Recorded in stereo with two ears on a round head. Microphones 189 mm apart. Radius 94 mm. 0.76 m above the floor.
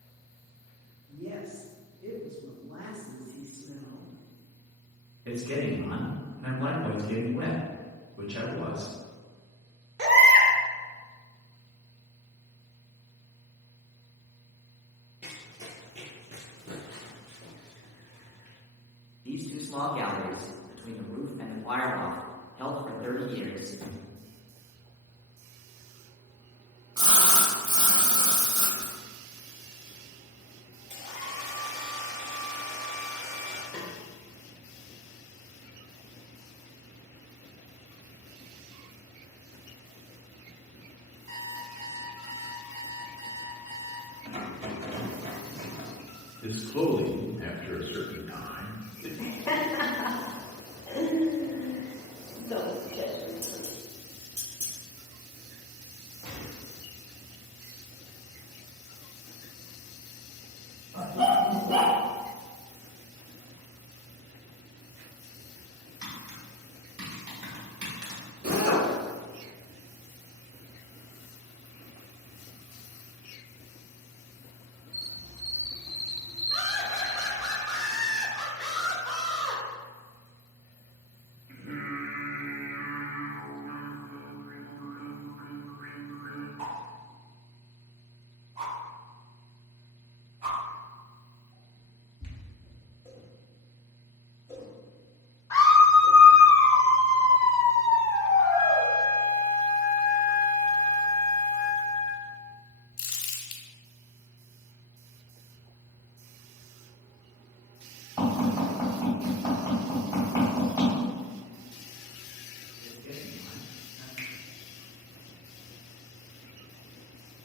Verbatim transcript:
Yes, it was molasses he smelled. It's getting on, and I'm likewise getting wet, which I was. These two small galleries, between the roof and the choir loft, held for thirty years. This clothing, after a certain time, don't get me.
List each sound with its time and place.
1.1 s a woman speaking: 25° right (ahead or behind), 1.2 m; by 4.2 s 60° right (ahead or behind), 1.3 m
5.2 s a man speaking: 55° right (ahead or behind), 1.5 m
10.0 s a baby crying: 55° right (ahead or behind), 0.6 m
15.2 s running footsteps: 5° right (ahead or behind), 0.7 m; by 18.6 s 60° right (ahead or behind), 2 m
19.2 s a man speaking: 5° left (ahead or behind), 0.7 m
23.8 s a thud: 30° right (ahead or behind), 1.2 m
27.0 s a splash: 20° right (ahead or behind), 0.6 m
30.9 s a hair dryer: 50° right (ahead or behind), 2.0 m
33.7 s a snare drum: 5° left (ahead or behind), 0.8 m
41.3 s an alarm clock: 30° right (ahead or behind), 1.2 m
44.2 s a rattle: 30° right (ahead or behind), 0.7 m
46.4 s a man speaking: 5° left (ahead or behind), 0.8 m
49.2 s laughter: 10° left (ahead or behind), 0.7 m
53.4 s dishes clattering: 30° right (ahead or behind), 1.0 m
56.2 s a gunshot: 45° right (ahead or behind), 0.9 m
60.9 s a dog barking: 75° right (ahead or behind), 1.4 m
66.0 s tapping: 55° right (ahead or behind), 1.2 m
68.4 s a drill: 45° right (ahead or behind), 1.1 m
74.9 s a squeak: 50° right (ahead or behind), 2.0 m
76.5 s laughter: centre (ahead or behind), 1.0 m
81.5 s singing: 45° right (ahead or behind), 0.6 m
86.6 s a whoosh: 25° right (ahead or behind), 0.8 m
93.0 s a whoosh: 15° right (ahead or behind), 1.5 m
95.5 s a scream: 15° left (ahead or behind), 0.8 m
98.5 s a flute: 35° right (ahead or behind), 1.3 m
103.0 s crumpling: 40° left (ahead or behind), 0.8 m
108.2 s tapping: 15° right (ahead or behind), 1.9 m
112.8 s a man speaking: 55° right (ahead or behind), 2.0 m
114.2 s a finger snap: 60° right (ahead or behind), 0.9 m